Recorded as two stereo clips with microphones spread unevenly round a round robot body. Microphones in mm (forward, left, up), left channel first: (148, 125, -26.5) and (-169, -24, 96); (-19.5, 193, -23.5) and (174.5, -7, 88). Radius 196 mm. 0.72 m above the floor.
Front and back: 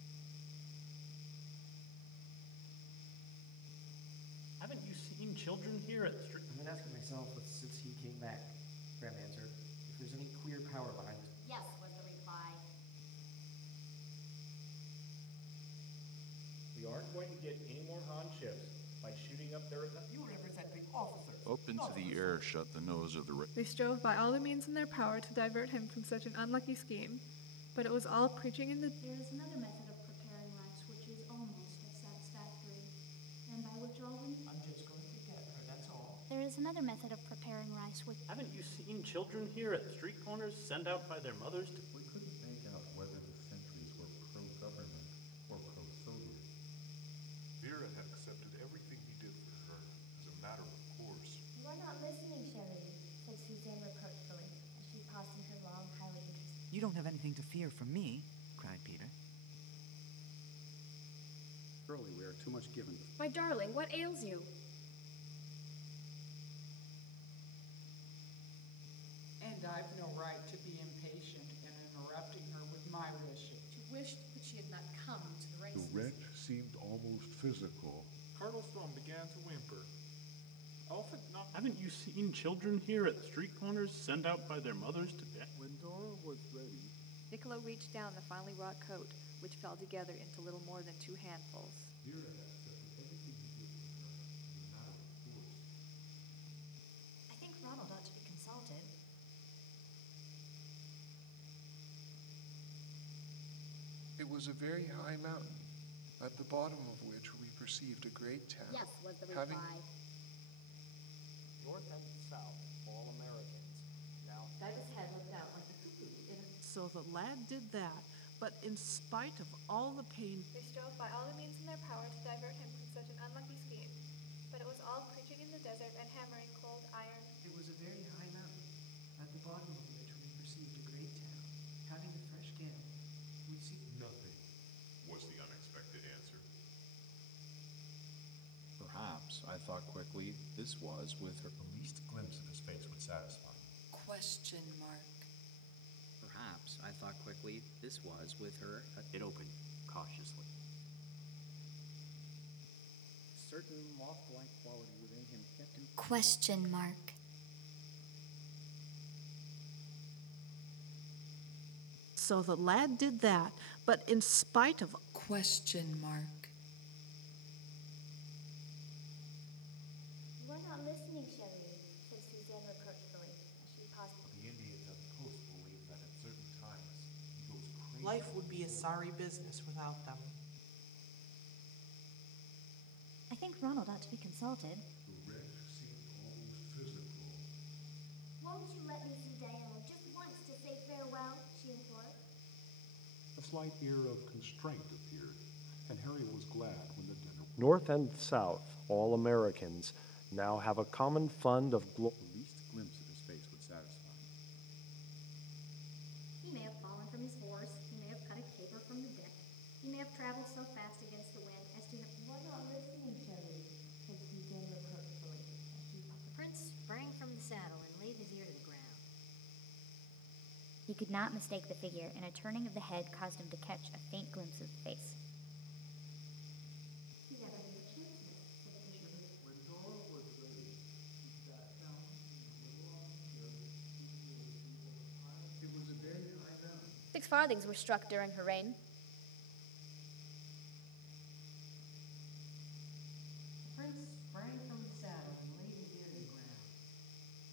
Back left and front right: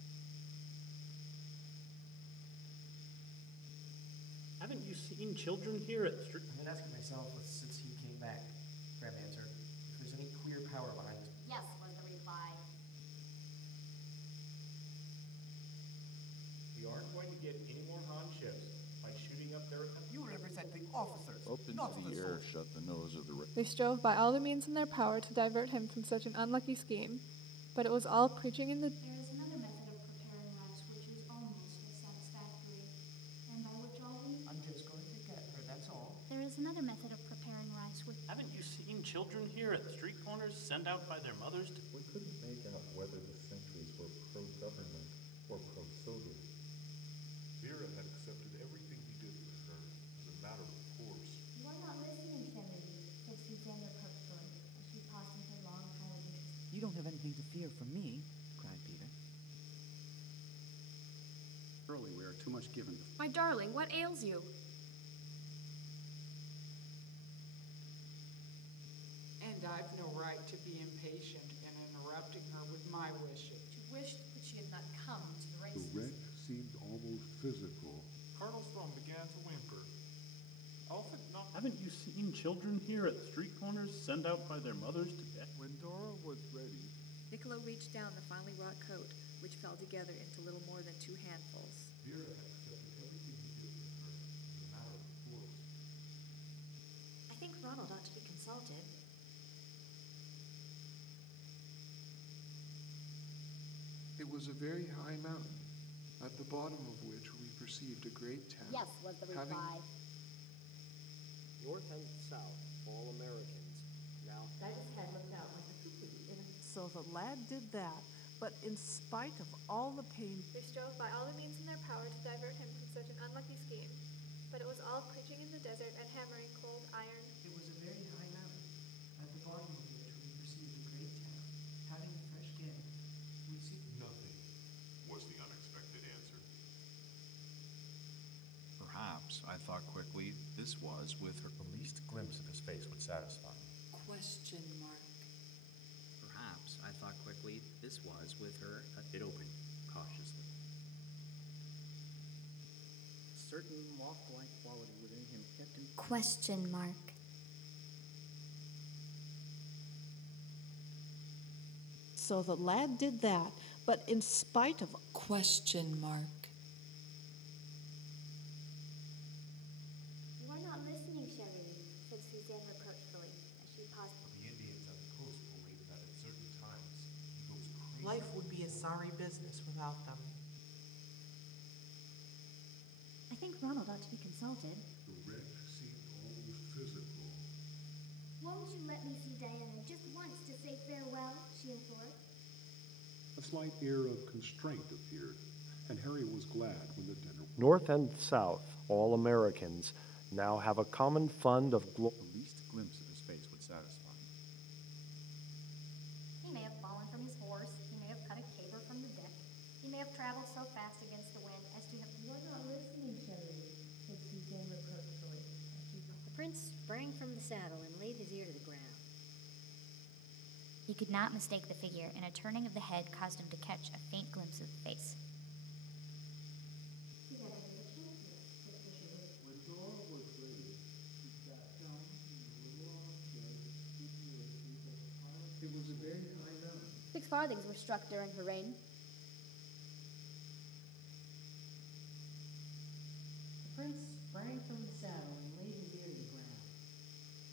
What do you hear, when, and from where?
4.6 s a man speaking: 25° left, 2 m
6.5 s a man speaking: 65° right, 5 m
11.4 s a woman speaking: 25° right, 6.5 m
16.8 s a man speaking: 60° right, 3.5 m
20.1 s a man speaking: 50° left, 3.5 m
21.5 s a man speaking: 165° left, 0.5 m
23.6 s a woman speaking: 45° left, 0.9 m
29.0 s a woman speaking: 65° right, 7.5 m
34.5 s a woman speaking: 35° left, 6.5 m
36.3 s a woman speaking: 110° right, 1.2 m
38.3 s a man speaking: 65° right, 2 m
41.9 s a man speaking: 20° left, 4 m
47.6 s a man speaking: 120° right, 3.5 m
51.5 s a woman speaking: 120° right, 5 m
56.7 s a man speaking: 145° right, 0.5 m
61.9 s a man speaking: 5° right, 1.9 m
63.2 s a woman speaking: 10° right, 1.4 m
69.4 s a woman speaking: 30° right, 3.5 m
73.7 s a woman speaking: 90° right, 4 m
75.7 s a man speaking: 160° right, 1.0 m
78.3 s a man speaking: 90° right, 2.5 m
81.5 s a man speaking: 175° left, 1.2 m
85.5 s a man speaking: 105° left, 1.2 m
87.3 s a woman speaking: 110° left, 1.1 m
92.0 s a man speaking: 30° right, 5.5 m
97.3 s a woman speaking: 5° right, 2.5 m
104.2 s a man speaking: 145° right, 1.7 m
108.6 s a woman speaking: 75° left, 1.2 m
111.6 s a man speaking: 20° left, 2.5 m
114.6 s a woman speaking: 110° right, 3.5 m
116.6 s a woman speaking: 145° left, 0.8 m
120.5 s a woman speaking: 5° left, 3 m
127.4 s a man speaking: 100° right, 7 m
133.9 s a man speaking: 90° right, 4.5 m
138.8 s a man speaking: 60° right, 1.4 m
141.6 s a man speaking: 55° left, 2.5 m
143.9 s a woman speaking: 125° right, 2.0 m
146.2 s a man speaking: 135° left, 1.2 m
149.1 s a man speaking: 160° left, 1.3 m
153.3 s a man speaking: 10° left, 1.5 m
156.0 s a woman speaking: 155° right, 1.0 m
162.2 s a woman speaking: 140° left, 0.5 m
165.1 s a woman speaking: 40° left, 1.2 m
170.4 s a woman speaking: 15° right, 3.5 m
174.2 s a man speaking: 65° right, 4.5 m
178.0 s a woman speaking: 105° right, 2 m
183.3 s a woman speaking: 105° right, 0.9 m
185.1 s a man speaking: 10° right, 10 m
188.4 s a woman speaking: 10° left, 8.5 m
193.4 s a man speaking: 15° left, 1.6 m
197.6 s a man speaking: 75° left, 0.5 m
202.2 s a man speaking: 20° right, 1.0 m
206.4 s a woman speaking: 35° right, 5 m
212.2 s a woman speaking: 5° left, 6 m
216.3 s a woman speaking: 25° left, 2.5 m
220.9 s a woman speaking: 50° right, 0.9 m
227.3 s a woman speaking: 100° right, 9.5 m
229.4 s a man speaking: 15° left, 8 m
235.6 s a man speaking: 10° left, 8 m
237.1 s a woman speaking: 135° right, 1.0 m
243.6 s a woman speaking: 20° left, 6 m